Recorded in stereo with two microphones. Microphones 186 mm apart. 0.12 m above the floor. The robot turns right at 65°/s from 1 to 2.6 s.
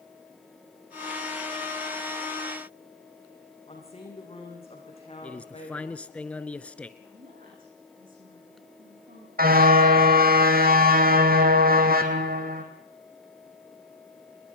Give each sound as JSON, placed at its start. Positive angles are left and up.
{"t": 3.7, "sound": "a woman speaking", "side_deg": 30, "distance_m": 9.0}
{"t": 5.2, "sound": "a man speaking", "side_deg": 5, "distance_m": 1.3}
{"t": 7.0, "sound": "a woman speaking", "side_deg": -50, "distance_m": 10.0}
{"t": 9.4, "sound": "a car horn", "side_deg": -55, "distance_m": 2.5}